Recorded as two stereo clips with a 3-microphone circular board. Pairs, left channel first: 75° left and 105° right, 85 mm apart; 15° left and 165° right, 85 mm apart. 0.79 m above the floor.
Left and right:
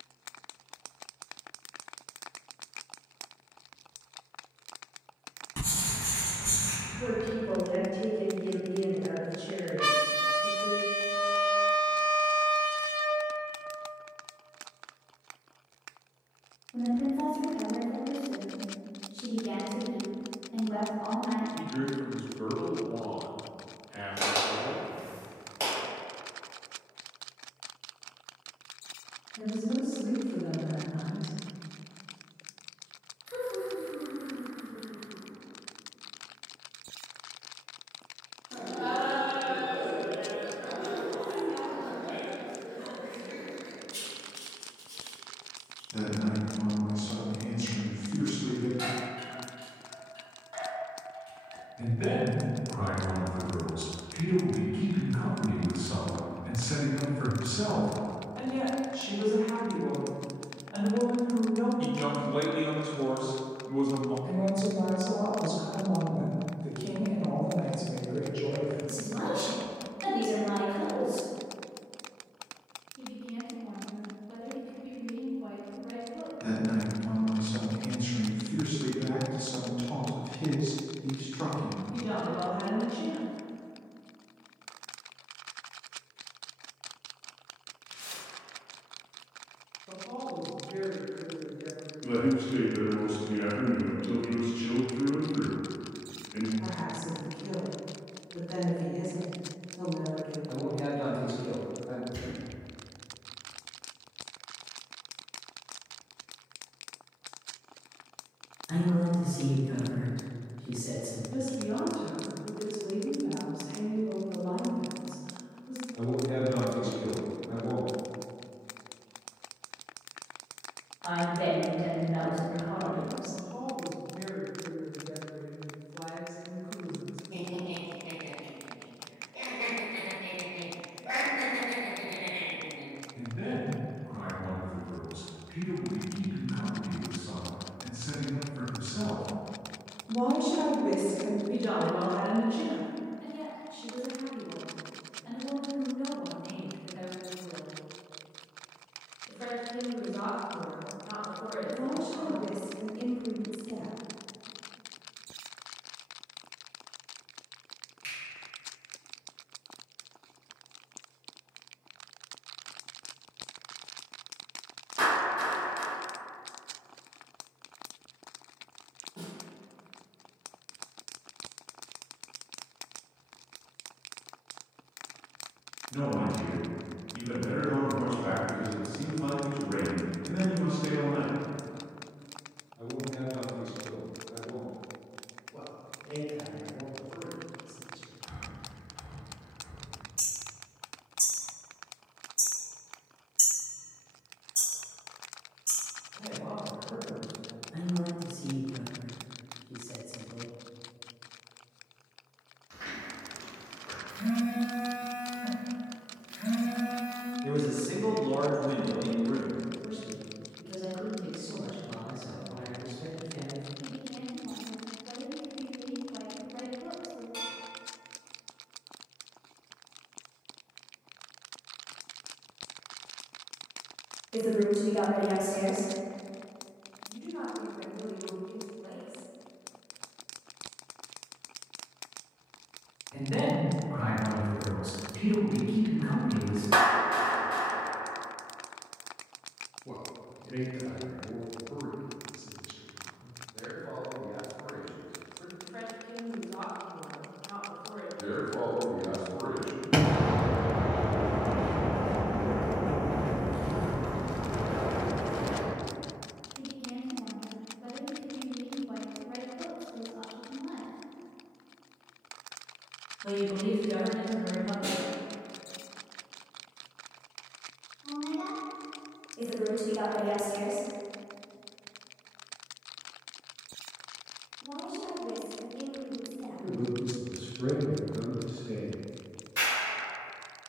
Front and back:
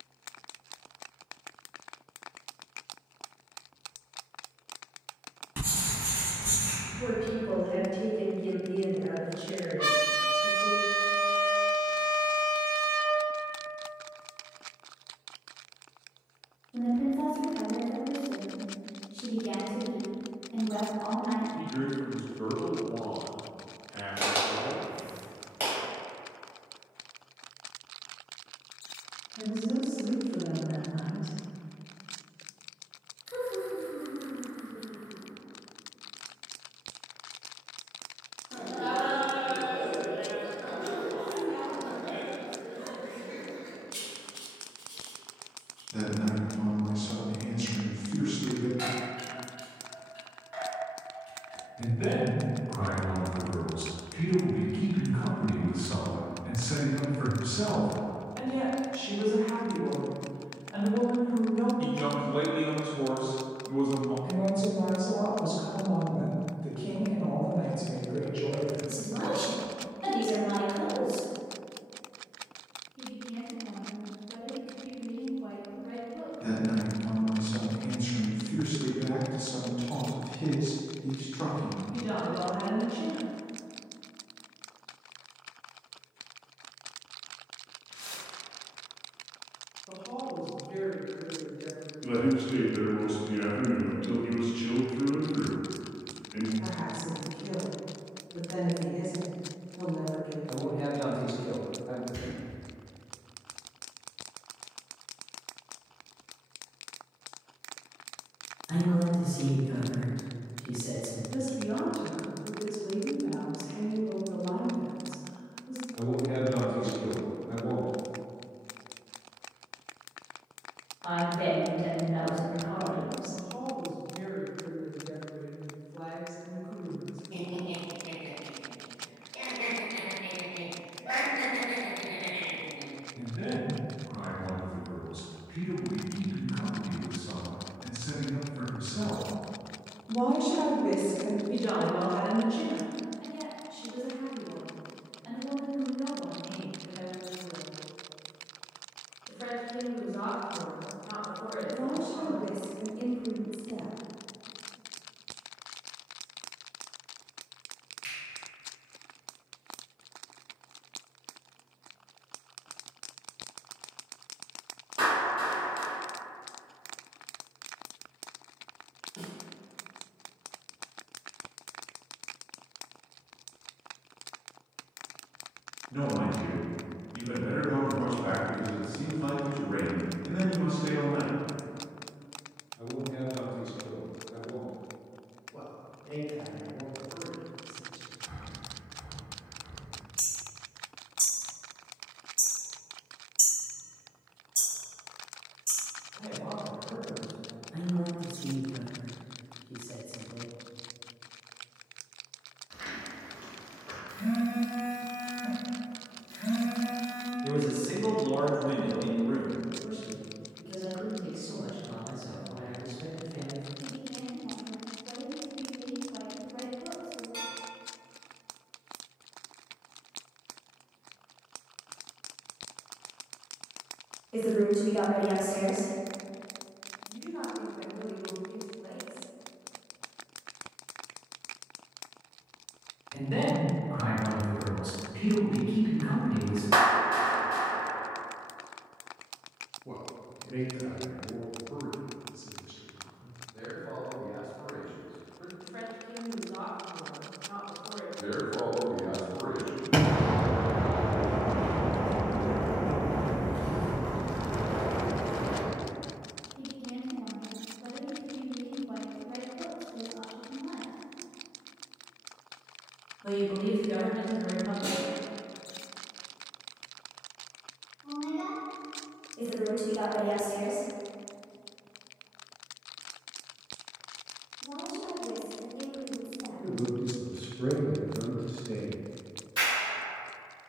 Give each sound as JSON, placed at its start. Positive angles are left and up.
{"t": 5.6, "sound": "writing", "azimuth_deg": 130, "distance_m": 0.7}
{"t": 7.0, "sound": "a woman speaking", "azimuth_deg": -75, "distance_m": 1.3}
{"t": 9.8, "sound": "a trumpet", "azimuth_deg": 180, "distance_m": 1.5}
{"t": 16.7, "sound": "a woman speaking", "azimuth_deg": 55, "distance_m": 0.7}
{"t": 21.6, "sound": "a man speaking", "azimuth_deg": 180, "distance_m": 0.7}
{"t": 24.2, "sound": "a crack", "azimuth_deg": -120, "distance_m": 0.6}
{"t": 29.4, "sound": "a woman speaking", "azimuth_deg": 180, "distance_m": 1.5}
{"t": 33.3, "sound": "laughter", "azimuth_deg": 40, "distance_m": 1.0}
{"t": 38.5, "sound": "laughter", "azimuth_deg": -150, "distance_m": 1.6}
{"t": 43.9, "sound": "writing", "azimuth_deg": -90, "distance_m": 1.6}
{"t": 45.9, "sound": "a man speaking", "azimuth_deg": 105, "distance_m": 0.5}
{"t": 48.8, "sound": "a chime", "azimuth_deg": -95, "distance_m": 0.9}
{"t": 51.8, "sound": "a man speaking", "azimuth_deg": -105, "distance_m": 1.7}
{"t": 58.4, "sound": "a woman speaking", "azimuth_deg": -95, "distance_m": 1.2}
{"t": 61.8, "sound": "a man speaking", "azimuth_deg": 150, "distance_m": 0.6}
{"t": 64.2, "sound": "a woman speaking", "azimuth_deg": -95, "distance_m": 1.5}
{"t": 68.8, "sound": "a woman speaking", "azimuth_deg": -170, "distance_m": 1.7}
{"t": 73.0, "sound": "a woman speaking", "azimuth_deg": -170, "distance_m": 1.6}
{"t": 76.4, "sound": "a man speaking", "azimuth_deg": 40, "distance_m": 0.5}
{"t": 81.9, "sound": "a woman speaking", "azimuth_deg": 130, "distance_m": 1.0}
{"t": 87.9, "sound": "a whoosh", "azimuth_deg": -160, "distance_m": 1.8}
{"t": 89.9, "sound": "a woman speaking", "azimuth_deg": -80, "distance_m": 0.8}
{"t": 92.0, "sound": "a man speaking", "azimuth_deg": 110, "distance_m": 0.7}
{"t": 96.6, "sound": "a woman speaking", "azimuth_deg": 175, "distance_m": 1.4}
{"t": 100.5, "sound": "a man speaking", "azimuth_deg": -65, "distance_m": 0.8}
{"t": 102.1, "sound": "a thud", "azimuth_deg": -120, "distance_m": 1.3}
{"t": 108.7, "sound": "a man speaking", "azimuth_deg": 110, "distance_m": 1.0}
{"t": 111.3, "sound": "a woman speaking", "azimuth_deg": 105, "distance_m": 0.6}
{"t": 115.9, "sound": "a man speaking", "azimuth_deg": -110, "distance_m": 1.4}
{"t": 121.0, "sound": "a woman speaking", "azimuth_deg": -170, "distance_m": 1.5}
{"t": 123.3, "sound": "a woman speaking", "azimuth_deg": -90, "distance_m": 0.6}
{"t": 127.3, "sound": "laughter", "azimuth_deg": -150, "distance_m": 1.3}
{"t": 133.1, "sound": "a man speaking", "azimuth_deg": -170, "distance_m": 1.8}
{"t": 140.1, "sound": "a woman speaking", "azimuth_deg": -65, "distance_m": 0.8}
{"t": 141.5, "sound": "a woman speaking", "azimuth_deg": -65, "distance_m": 0.6}
{"t": 143.2, "sound": "a woman speaking", "azimuth_deg": 120, "distance_m": 0.8}
{"t": 149.3, "sound": "a woman speaking", "azimuth_deg": 25, "distance_m": 0.9}
{"t": 151.7, "sound": "a woman speaking", "azimuth_deg": -175, "distance_m": 0.6}
{"t": 158.0, "sound": "a finger snap", "azimuth_deg": -115, "distance_m": 0.9}
{"t": 165.0, "sound": "a clap", "azimuth_deg": -150, "distance_m": 1.0}
{"t": 169.2, "sound": "a snare drum", "azimuth_deg": -70, "distance_m": 1.0}
{"t": 175.9, "sound": "a man speaking", "azimuth_deg": -165, "distance_m": 1.7}
{"t": 182.8, "sound": "a man speaking", "azimuth_deg": -150, "distance_m": 1.1}
{"t": 185.5, "sound": "a man speaking", "azimuth_deg": -15, "distance_m": 1.1}
{"t": 188.3, "sound": "breathing", "azimuth_deg": 180, "distance_m": 0.6}
{"t": 190.2, "sound": "hammering", "azimuth_deg": -170, "distance_m": 1.6}
{"t": 196.1, "sound": "a man speaking", "azimuth_deg": -160, "distance_m": 1.5}
{"t": 197.7, "sound": "a man speaking", "azimuth_deg": 65, "distance_m": 0.6}
{"t": 202.7, "sound": "footsteps", "azimuth_deg": -70, "distance_m": 1.2}
{"t": 204.1, "sound": "a phone buzzing", "azimuth_deg": -30, "distance_m": 0.6}
{"t": 207.4, "sound": "a man speaking", "azimuth_deg": -115, "distance_m": 0.5}
{"t": 209.8, "sound": "a man speaking", "azimuth_deg": -175, "distance_m": 1.2}
{"t": 213.8, "sound": "a woman speaking", "azimuth_deg": 175, "distance_m": 0.9}
{"t": 217.3, "sound": "dishes clattering", "azimuth_deg": 45, "distance_m": 0.6}
{"t": 224.3, "sound": "a woman speaking", "azimuth_deg": 110, "distance_m": 1.2}
{"t": 227.1, "sound": "a woman speaking", "azimuth_deg": 80, "distance_m": 1.1}
{"t": 233.1, "sound": "a man speaking", "azimuth_deg": -155, "distance_m": 1.5}
{"t": 236.7, "sound": "a clap", "azimuth_deg": -120, "distance_m": 0.9}
{"t": 239.8, "sound": "a man speaking", "azimuth_deg": 145, "distance_m": 0.5}
{"t": 243.5, "sound": "a man speaking", "azimuth_deg": -100, "distance_m": 1.2}
{"t": 245.6, "sound": "a woman speaking", "azimuth_deg": -165, "distance_m": 1.6}
{"t": 248.2, "sound": "a man speaking", "azimuth_deg": 165, "distance_m": 1.4}
{"t": 249.9, "sound": "an explosion", "azimuth_deg": -35, "distance_m": 0.6}
{"t": 256.6, "sound": "a woman speaking", "azimuth_deg": -165, "distance_m": 0.5}
{"t": 263.2, "sound": "a woman speaking", "azimuth_deg": -100, "distance_m": 1.5}
{"t": 264.8, "sound": "a snare drum", "azimuth_deg": -170, "distance_m": 1.6}
{"t": 268.0, "sound": "a woman speaking", "azimuth_deg": 100, "distance_m": 0.7}
{"t": 269.4, "sound": "a woman speaking", "azimuth_deg": -165, "distance_m": 1.2}
{"t": 274.6, "sound": "a woman speaking", "azimuth_deg": 5, "distance_m": 0.7}
{"t": 276.6, "sound": "a man speaking", "azimuth_deg": -145, "distance_m": 0.5}
{"t": 279.6, "sound": "a clap", "azimuth_deg": -160, "distance_m": 1.4}